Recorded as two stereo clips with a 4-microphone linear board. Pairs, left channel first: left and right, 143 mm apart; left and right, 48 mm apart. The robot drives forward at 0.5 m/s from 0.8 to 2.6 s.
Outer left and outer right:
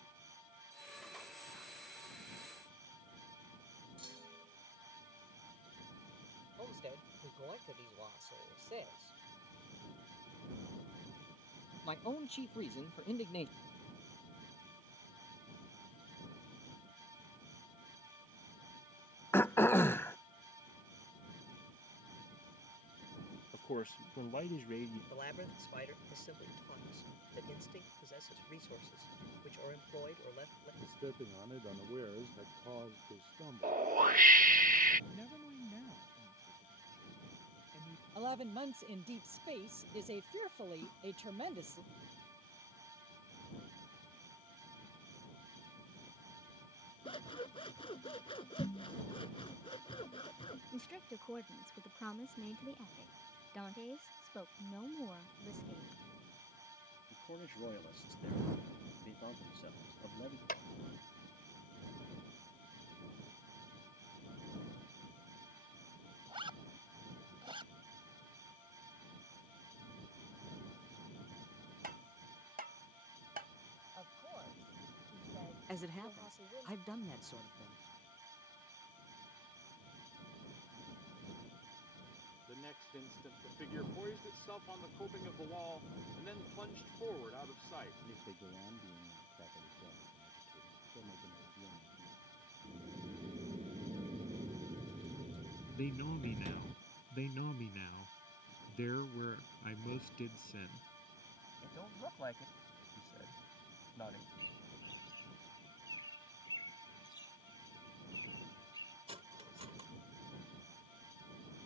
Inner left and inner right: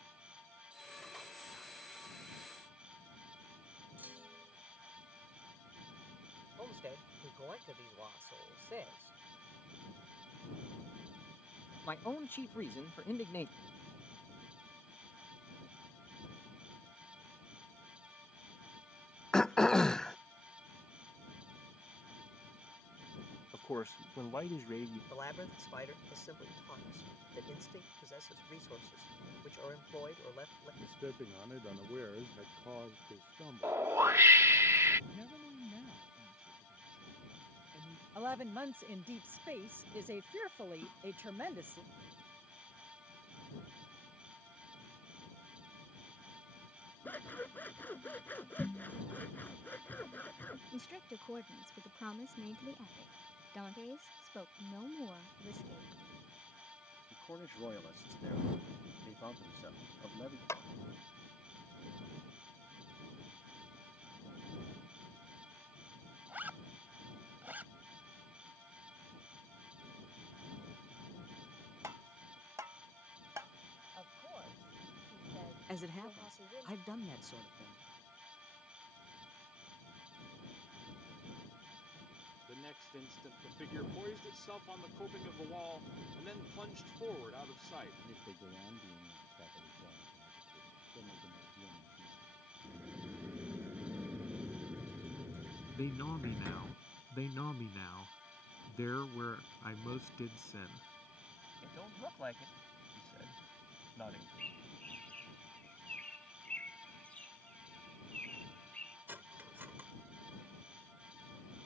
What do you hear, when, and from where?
4.0 s a clunk: 35° right (ahead or behind)
6.6 s a man speaking: 45° right (ahead or behind)
11.8 s a man speaking: 40° left (ahead or behind)
19.3 s throat clearing: 15° left (ahead or behind)
23.5 s a man speaking: 60° left (ahead or behind)
25.1 s a man speaking: 80° left
30.8 s a man speaking: 35° right (ahead or behind)
33.6 s a whoosh: 65° right (ahead or behind)
35.1 s a woman speaking: centre (ahead or behind)
38.1 s a woman speaking: 40° right (ahead or behind)
40.8 s a snare drum: 30° left (ahead or behind)
47.0 s scissors: 35° left (ahead or behind)
50.7 s a woman speaking: 5° left (ahead or behind)
57.1 s a man speaking: 70° left (ahead or behind)
60.5 s a clap: 75° left (ahead or behind)
66.3 s a zipper: 35° right (ahead or behind)
71.8 s tapping: 65° right (ahead or behind)
73.9 s a woman speaking: 20° right (ahead or behind)
75.7 s a man speaking: centre (ahead or behind)
82.5 s a man speaking: 10° left (ahead or behind)
88.0 s a man speaking: 5° left (ahead or behind)
92.6 s a sliding door: 45° right (ahead or behind)
95.8 s a man speaking: 70° left (ahead or behind)
101.6 s a man speaking: 20° left (ahead or behind)
104.4 s a bird: 25° left (ahead or behind)
109.1 s cutlery clinking: 40° right (ahead or behind)